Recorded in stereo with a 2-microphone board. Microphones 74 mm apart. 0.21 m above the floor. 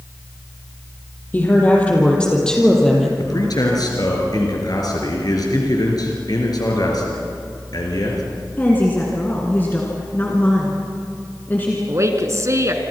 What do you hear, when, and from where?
1.3 s a woman speaking: 25° left (ahead or behind), 6.5 m; by 3.1 s 5° left (ahead or behind), 6 m
3.2 s a man speaking: 65° left (ahead or behind), 4.5 m
8.6 s a woman speaking: 30° left (ahead or behind), 3 m
11.9 s a woman speaking: 45° right (ahead or behind), 2.5 m